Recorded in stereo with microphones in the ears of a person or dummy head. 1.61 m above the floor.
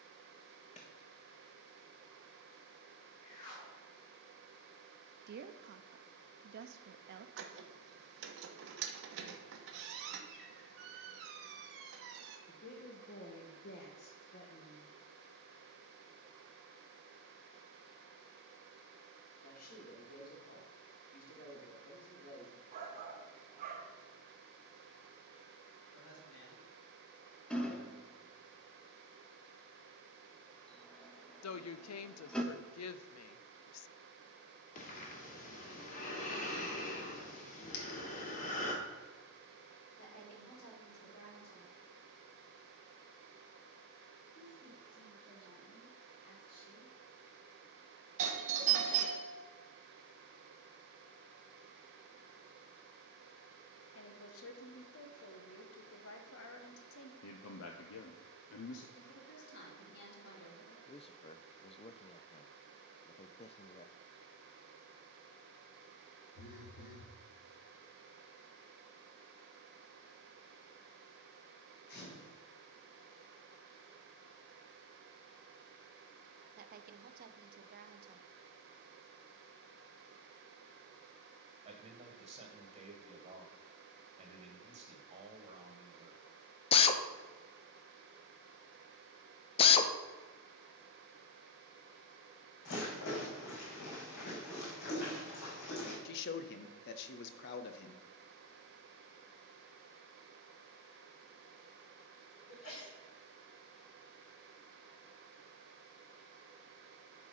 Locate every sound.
0.8 s a clap: 35° left (ahead or behind), 1.4 m
3.2 s a whoosh: 40° left (ahead or behind), 4.5 m
5.3 s a woman speaking: 55° right (ahead or behind), 0.7 m
7.4 s a squeak: 65° right (ahead or behind), 1.2 m
12.5 s a woman speaking: 50° left (ahead or behind), 1.4 m
19.4 s a man speaking: 50° left (ahead or behind), 3 m
22.7 s a shout: 45° right (ahead or behind), 1.1 m
25.9 s a man speaking: 70° left (ahead or behind), 2.5 m
27.5 s hammering: 5° left (ahead or behind), 1.0 m
31.4 s a woman speaking: 85° left, 0.5 m
34.8 s breathing: 40° left (ahead or behind), 3 m
37.7 s a dropped coin: 60° left (ahead or behind), 2.0 m
40.0 s a woman speaking: 70° left (ahead or behind), 5 m
44.4 s a woman speaking: 35° left (ahead or behind), 4.5 m
48.2 s a doorbell: 45° right (ahead or behind), 1.6 m
54.0 s a woman speaking: 75° left (ahead or behind), 1.5 m
57.2 s a man speaking: 70° left (ahead or behind), 0.7 m
59.0 s a woman speaking: 60° left (ahead or behind), 3 m
60.9 s a man speaking: 35° left (ahead or behind), 0.5 m
66.3 s a phone buzzing: 60° left (ahead or behind), 1.8 m
71.9 s a camera shutter: 50° left (ahead or behind), 5 m
76.6 s a woman speaking: 50° right (ahead or behind), 0.8 m
81.7 s a man speaking: 25° right (ahead or behind), 1.3 m
86.7 s a drill: 30° left (ahead or behind), 0.7 m
92.7 s a rattle: 65° left (ahead or behind), 5 m
96.0 s a man speaking: 55° left (ahead or behind), 0.9 m
102.5 s a sneeze: 75° left (ahead or behind), 5 m